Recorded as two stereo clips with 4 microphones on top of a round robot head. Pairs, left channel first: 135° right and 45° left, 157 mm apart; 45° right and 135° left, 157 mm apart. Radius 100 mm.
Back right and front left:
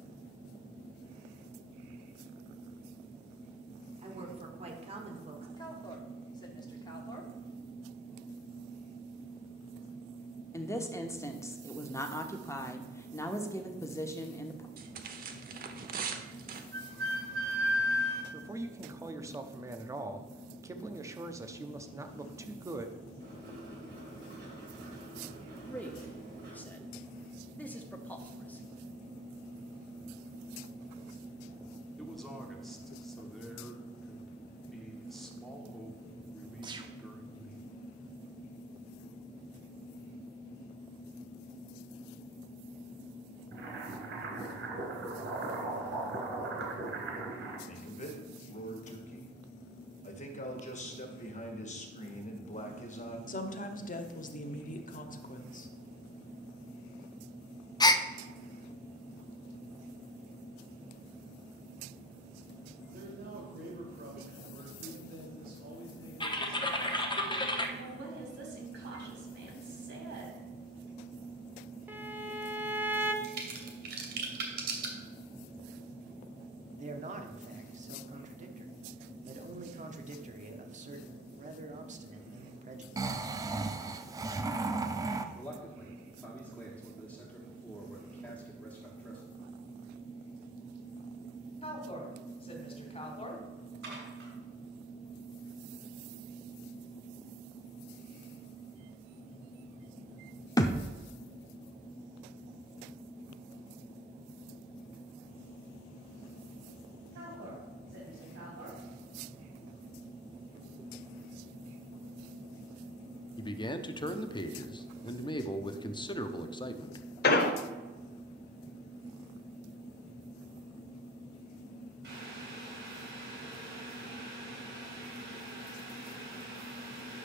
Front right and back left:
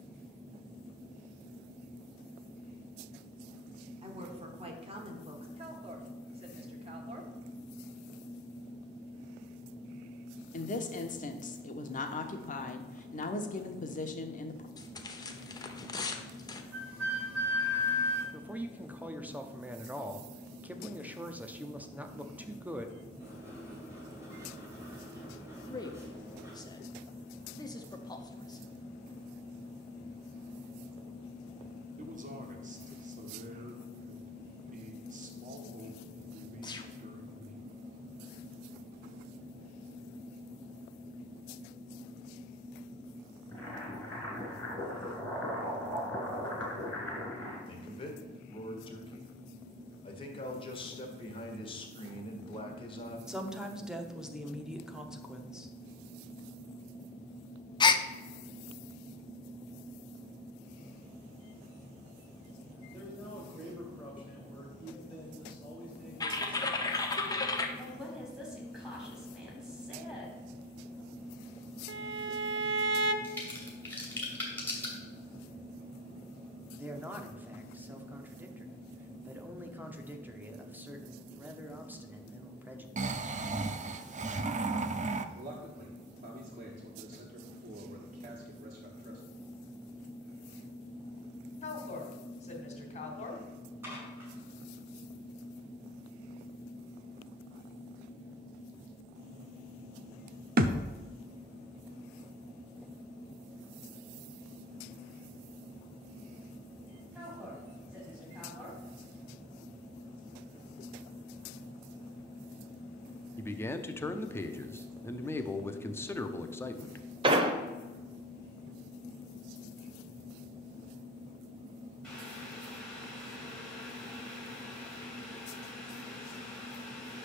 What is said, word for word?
I work for quite common folk. Calthorpe, said Mister Calthorpe. In this instance, it was not occupied, and I was given position in the... Before you can call yourself a man at all, Kipling assures us you must not look too good. Read, he says. This is preposterous. It was August, so there the small boat remained. Think of it, roared Turkey. I think I'll just step behind his screen and black his eye. Sometimes death was the immediate consequence. There's now a graver problem where good things always take. What has this incautious man said? They are not, in fact, self-contradictory, but only contradictory of certain rather obstinate little prejudices. Reluctantly, Tommy's glance went to the center of the floor where the casket restaurant rested. Calthorpe, said Mister Calthorpe. Calthorpe, said Mister Calthorpe. He began to turn the pages, and Mabel, with considerable excitement,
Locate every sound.
4.0 s a woman speaking: 90° left, 1.7 m
5.6 s a woman speaking: 170° left, 1.4 m
10.5 s a woman speaking: 65° right, 1.0 m
14.8 s tearing paper: 20° left, 0.9 m
16.7 s a flute: 55° left, 2.5 m
18.3 s a man speaking: 70° left, 0.7 m
23.2 s writing: 60° left, 2.5 m
25.6 s a man speaking: 65° right, 0.8 m
32.0 s a man speaking: 135° left, 1.4 m
36.6 s a gunshot: straight ahead, 0.9 m
43.5 s boiling: 35° left, 2.5 m
47.7 s a man speaking: 100° right, 1.7 m
53.3 s a woman speaking: 140° right, 0.9 m
57.8 s a gasp: 85° right, 0.6 m
62.8 s a man speaking: 35° left, 2.5 m
66.2 s typing on a keyboard: 95° right, 1.0 m
67.8 s a woman speaking: 50° left, 3 m
71.9 s a violin: 125° left, 0.5 m
73.2 s a crack: 35° left, 2.5 m
76.8 s a man speaking: 60° left, 1.1 m
83.0 s snoring: 110° left, 0.6 m
85.3 s a man speaking: 145° left, 1.6 m
91.6 s a woman speaking: 85° right, 2 m
93.8 s dishes clattering: 60° left, 3.5 m
100.6 s a thud: 160° left, 0.6 m
107.1 s a woman speaking: 50° left, 3 m
113.4 s a man speaking: 105° right, 0.7 m
117.2 s an explosion: 165° right, 0.6 m
122.0 s boiling: 40° left, 4 m